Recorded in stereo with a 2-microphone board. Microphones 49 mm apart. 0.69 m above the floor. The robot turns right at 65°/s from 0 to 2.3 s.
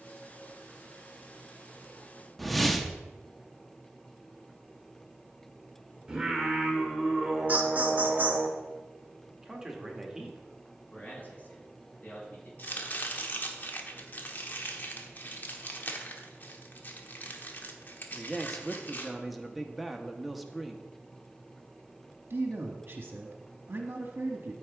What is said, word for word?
Counters were in the heat. We're at, as I said. They ought to be dead. The Yanks whipped the Johnnies in a big battle at Mill Spring. Do you know, she said, I'm not afraid of you.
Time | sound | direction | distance
2.4 | a whoosh | 5° left (ahead or behind) | 0.8 m
6.1 | singing | 5° right (ahead or behind) | 2 m
7.5 | laughter | 35° right (ahead or behind) | 1.4 m
9.3 | a man speaking | 10° right (ahead or behind) | 1.4 m
10.9 | a man speaking | 30° left (ahead or behind) | 5 m
12.6 | chopping | 45° left (ahead or behind) | 1.1 m
18.1 | a man speaking | centre (ahead or behind) | 0.9 m
22.3 | a man speaking | 45° right (ahead or behind) | 1.2 m